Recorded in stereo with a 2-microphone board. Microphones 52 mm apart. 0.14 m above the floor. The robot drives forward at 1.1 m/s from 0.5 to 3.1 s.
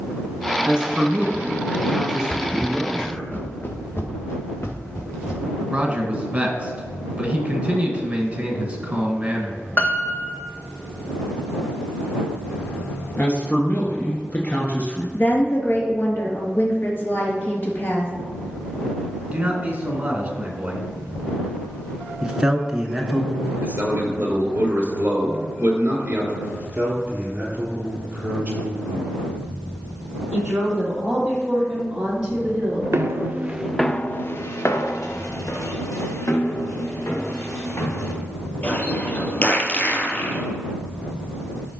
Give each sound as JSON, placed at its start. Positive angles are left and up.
{"t": 0.6, "sound": "a man speaking", "side_deg": -15, "distance_m": 1.6}
{"t": 2.3, "sound": "footsteps", "side_deg": 5, "distance_m": 0.6}
{"t": 5.7, "sound": "a man speaking", "side_deg": -25, "distance_m": 1.4}
{"t": 9.8, "sound": "a piano", "side_deg": 30, "distance_m": 1.1}
{"t": 13.2, "sound": "a man speaking", "side_deg": 35, "distance_m": 1.5}
{"t": 15.1, "sound": "a woman speaking", "side_deg": 45, "distance_m": 2.5}
{"t": 19.3, "sound": "a man speaking", "side_deg": -30, "distance_m": 2.0}
{"t": 22.2, "sound": "a man speaking", "side_deg": -15, "distance_m": 1.3}
{"t": 23.6, "sound": "a man speaking", "side_deg": -35, "distance_m": 2.5}
{"t": 26.5, "sound": "a man speaking", "side_deg": -25, "distance_m": 3.5}
{"t": 30.3, "sound": "a woman speaking", "side_deg": -25, "distance_m": 4.0}
{"t": 32.9, "sound": "footsteps", "side_deg": -50, "distance_m": 1.1}
{"t": 38.6, "sound": "a bird", "side_deg": 35, "distance_m": 3.0}